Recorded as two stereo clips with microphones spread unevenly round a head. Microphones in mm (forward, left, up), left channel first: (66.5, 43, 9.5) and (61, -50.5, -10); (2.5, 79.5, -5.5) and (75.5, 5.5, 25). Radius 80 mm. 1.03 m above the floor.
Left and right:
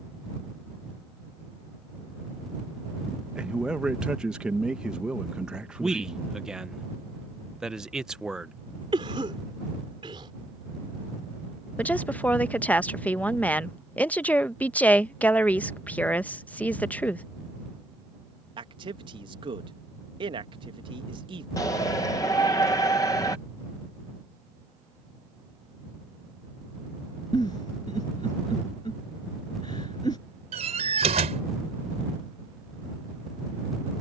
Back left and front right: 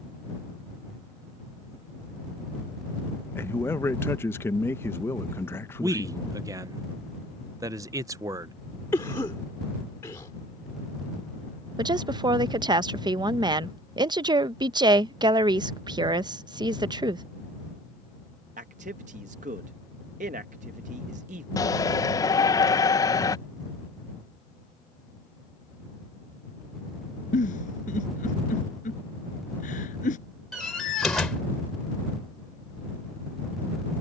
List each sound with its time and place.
3.4 s a man speaking: 170° right
5.8 s a man speaking: 95° right
8.9 s a cough: 155° right
11.8 s a woman speaking: 10° left
18.6 s a man speaking: 80° right
21.6 s a shout: 155° left
27.3 s a giggle: 150° left
30.5 s a door slam: 135° right